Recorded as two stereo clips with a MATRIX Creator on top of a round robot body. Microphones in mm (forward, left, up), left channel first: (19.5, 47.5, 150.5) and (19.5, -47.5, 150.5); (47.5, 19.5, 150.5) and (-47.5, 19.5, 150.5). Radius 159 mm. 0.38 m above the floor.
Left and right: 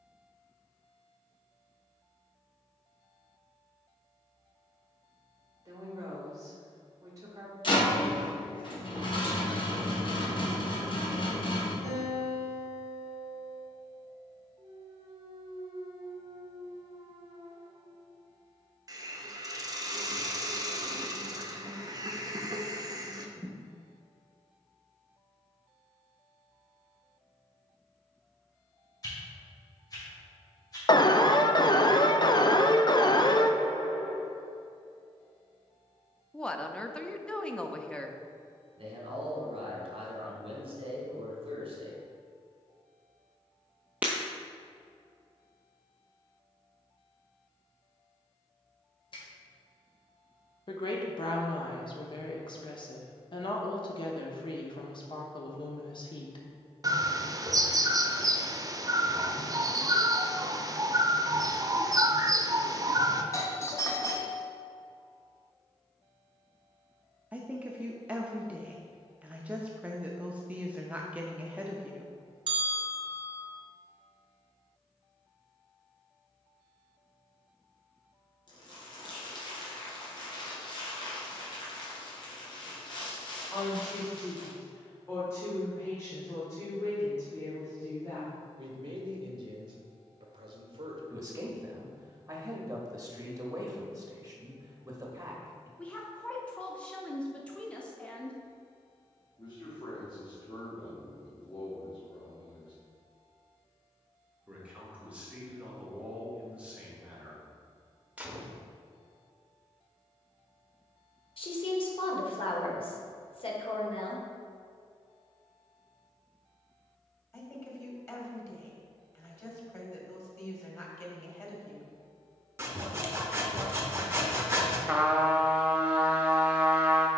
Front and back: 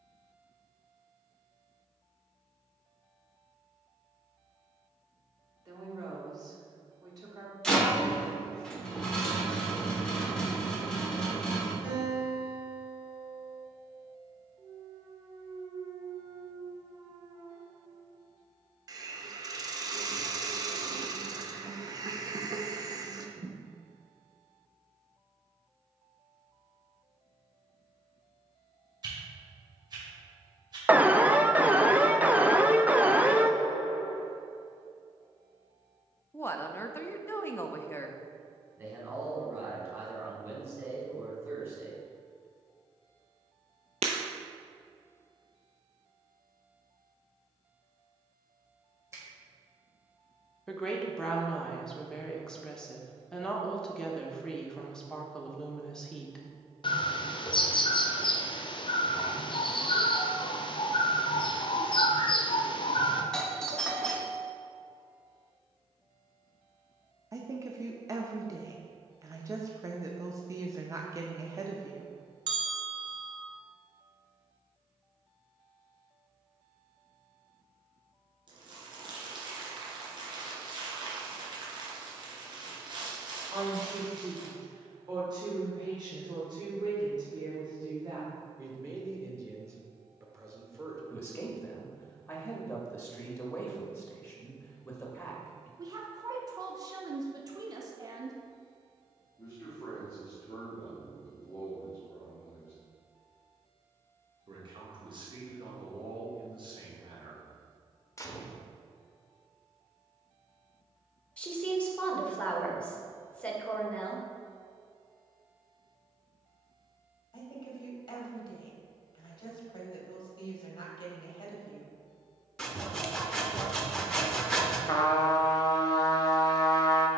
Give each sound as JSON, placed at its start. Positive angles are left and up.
{"t": 5.7, "sound": "a woman speaking", "azimuth_deg": -140, "distance_m": 2.5}
{"t": 7.6, "sound": "a rattle", "azimuth_deg": 80, "distance_m": 1.9}
{"t": 11.8, "sound": "a guitar", "azimuth_deg": 105, "distance_m": 2.0}
{"t": 14.6, "sound": "a clunk", "azimuth_deg": -130, "distance_m": 0.9}
{"t": 18.9, "sound": "a hiss", "azimuth_deg": -135, "distance_m": 0.9}
{"t": 23.4, "sound": "a thud", "azimuth_deg": 165, "distance_m": 2.0}
{"t": 29.0, "sound": "a whoosh", "azimuth_deg": 140, "distance_m": 2.0}
{"t": 30.9, "sound": "an alarm", "azimuth_deg": 110, "distance_m": 0.6}
{"t": 36.3, "sound": "a woman speaking", "azimuth_deg": 20, "distance_m": 0.8}
{"t": 38.8, "sound": "a man speaking", "azimuth_deg": -115, "distance_m": 2.0}
{"t": 44.0, "sound": "breaking glass", "azimuth_deg": -170, "distance_m": 0.5}
{"t": 49.1, "sound": "a finger snap", "azimuth_deg": 120, "distance_m": 2.0}
{"t": 50.7, "sound": "a woman speaking", "azimuth_deg": 80, "distance_m": 1.1}
{"t": 56.8, "sound": "a bird", "azimuth_deg": -35, "distance_m": 0.5}
{"t": 63.3, "sound": "a doorbell", "azimuth_deg": 75, "distance_m": 1.3}
{"t": 67.3, "sound": "a woman speaking", "azimuth_deg": -155, "distance_m": 0.9}
{"t": 72.5, "sound": "a bell", "azimuth_deg": -135, "distance_m": 1.0}
{"t": 78.5, "sound": "crumpling", "azimuth_deg": 135, "distance_m": 1.9}
{"t": 83.5, "sound": "a woman speaking", "azimuth_deg": 145, "distance_m": 1.9}
{"t": 88.6, "sound": "a man speaking", "azimuth_deg": -125, "distance_m": 1.7}
{"t": 91.1, "sound": "a man speaking", "azimuth_deg": -60, "distance_m": 1.4}
{"t": 95.8, "sound": "a woman speaking", "azimuth_deg": 160, "distance_m": 1.0}
{"t": 99.4, "sound": "a man speaking", "azimuth_deg": 65, "distance_m": 2.0}
{"t": 104.5, "sound": "a man speaking", "azimuth_deg": -165, "distance_m": 2.0}
{"t": 108.2, "sound": "a gunshot", "azimuth_deg": -25, "distance_m": 1.2}
{"t": 111.4, "sound": "a woman speaking", "azimuth_deg": 75, "distance_m": 1.7}
{"t": 117.3, "sound": "a woman speaking", "azimuth_deg": 30, "distance_m": 2.5}
{"t": 122.6, "sound": "sawing", "azimuth_deg": -70, "distance_m": 1.3}
{"t": 124.9, "sound": "a trumpet", "azimuth_deg": -20, "distance_m": 1.3}